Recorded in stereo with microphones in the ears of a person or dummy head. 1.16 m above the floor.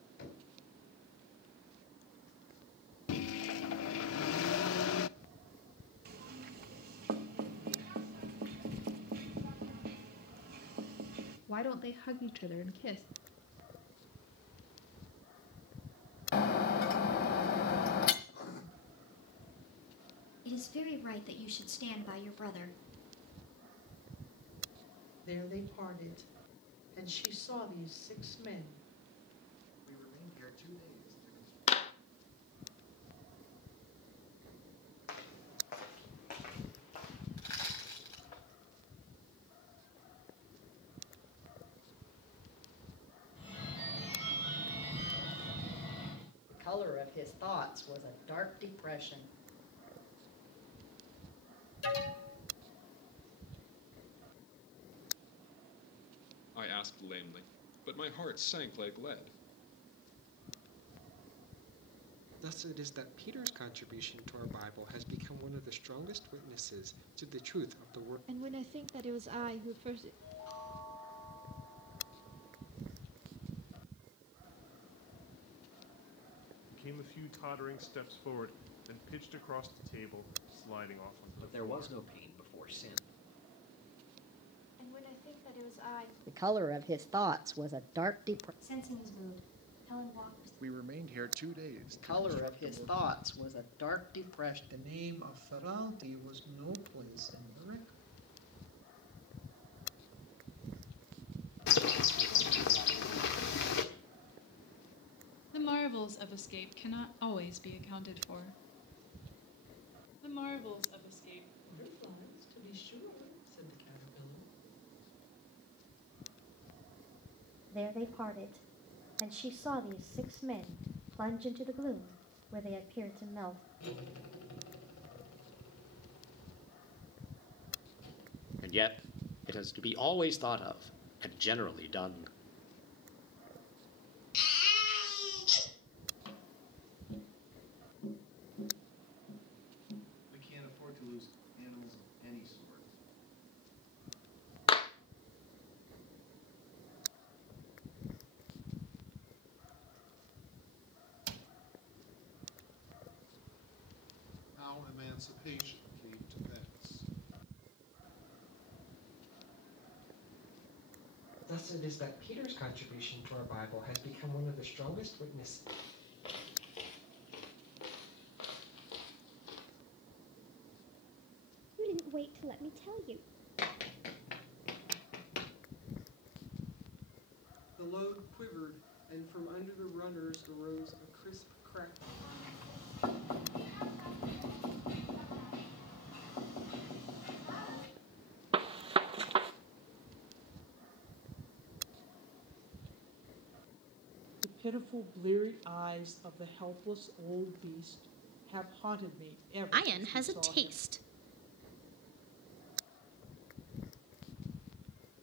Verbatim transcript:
Why don't they hug each other and kiss? It is very right that you should stand by your brother. There they parted, and she saw these six men. We remained here two days. The color of his thoughts was a dark depression. I asked lamely, but my heart sank like lead. Thus it is that Peter's contribution to our Bible has become one of the strongest witnesses to the truth of the Word. And when I think that it was I who first... Came a few tottering steps forward and pitched across the table, sliding off onto the But there floor. was no pain before sin. That it was I. The color of his thoughts was a dark depression. Sensing his mood, Helen walked. We remained here two days. The color of his thoughts was a dark depression. The name of Ferralti was no place in the record. The marvels of escape cannot always be accounted for. The marvels of escape. Butterflies, to be sure, said the caterpillar. There they parted, and she saw these six men plunge into the gloom, where they appeared to melt. And yet, it has to be always thought of, and generally done. We can't afford to lose animals of any sort. How emancipation came to pass. Thus it is that Peter's contribution to our Bible has become one of the strongest witnesses. You didn't wait to let me tell you. The load quivered, and from under the runners arose a crisp crack. Pitiful, bleary eyes of the helpless old beast have haunted me ever since Ian has a taste. Him.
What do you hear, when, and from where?
0.2 s knocking: 45° left (ahead or behind), 4.5 m
3.1 s a microwave: 75° left (ahead or behind), 0.7 m
6.0 s knocking: 50° right (ahead or behind), 1.4 m
11.5 s a woman speaking: 55° left (ahead or behind), 1.0 m
16.3 s breaking glass: 50° left (ahead or behind), 1.5 m
18.2 s writing: 50° left (ahead or behind), 2 m
20.4 s a woman speaking: 70° left (ahead or behind), 2 m
25.2 s a woman speaking: 55° left (ahead or behind), 4.5 m
28.2 s a thud: 80° left, 3.5 m
29.9 s a man speaking: 80° left, 9.5 m
31.7 s a clap: 35° left (ahead or behind), 1.1 m
35.1 s footsteps: 50° left (ahead or behind), 3.5 m; by 38.4 s 35° left (ahead or behind), 6 m
37.4 s crushing: 20° left (ahead or behind), 5.5 m
43.4 s a phone ringing: 30° left (ahead or behind), 3.5 m
46.5 s a woman speaking: 50° left (ahead or behind), 4 m
51.8 s an alarm: 80° left, 8.5 m
56.5 s a man speaking: 45° left (ahead or behind), 1.5 m
62.4 s a man speaking: 70° right (ahead or behind), 0.9 m
68.3 s a woman speaking: 30° right (ahead or behind), 0.6 m
70.2 s a chime: 85° left, 7 m
76.7 s a man speaking: 65° left (ahead or behind), 0.9 m
81.4 s a man speaking: 40° left (ahead or behind), 2.5 m
84.8 s a woman speaking: 35° left (ahead or behind), 3.5 m
86.3 s a woman speaking: 15° right (ahead or behind), 0.6 m
88.6 s a woman speaking: 85° left, 9 m
90.6 s a man speaking: 40° right (ahead or behind), 0.8 m
91.9 s a woman speaking: 80° left, 2.5 m
94.7 s a woman speaking: 70° right (ahead or behind), 1.8 m
101.7 s a bird: 55° left (ahead or behind), 1.4 m
105.5 s a woman speaking: 65° left (ahead or behind), 1.6 m
110.2 s a woman speaking: 35° left (ahead or behind), 3.5 m
111.7 s a woman speaking: 55° left (ahead or behind), 6 m
117.7 s a woman speaking: 10° right (ahead or behind), 1.4 m
123.8 s cutlery clinking: 85° left, 4 m
128.6 s a man speaking: 20° left (ahead or behind), 1.2 m
134.3 s a baby crying: 55° left (ahead or behind), 7.5 m
136.2 s tapping: 80° left, 4 m
140.3 s a man speaking: 85° left, 9.5 m
144.7 s a clap: 30° left (ahead or behind), 1.0 m
151.3 s a cupboard door: 85° right, 1.2 m
154.6 s a man speaking: 80° left, 3 m
161.5 s a man speaking: 55° left (ahead or behind), 4.5 m
165.7 s footsteps: 15° left (ahead or behind), 1.9 m; by 169.7 s 70° left (ahead or behind), 3 m
171.8 s a woman speaking: 30° right (ahead or behind), 0.5 m
173.6 s running footsteps: 30° left (ahead or behind), 1.2 m; by 175.5 s 45° left (ahead or behind), 2 m
177.8 s a woman speaking: 75° left (ahead or behind), 3.5 m
182.0 s knocking: 45° left (ahead or behind), 5 m
188.5 s a gunshot: 25° right (ahead or behind), 0.9 m
194.4 s a woman speaking: 25° right (ahead or behind), 2.0 m
199.7 s a woman speaking: 45° right (ahead or behind), 0.8 m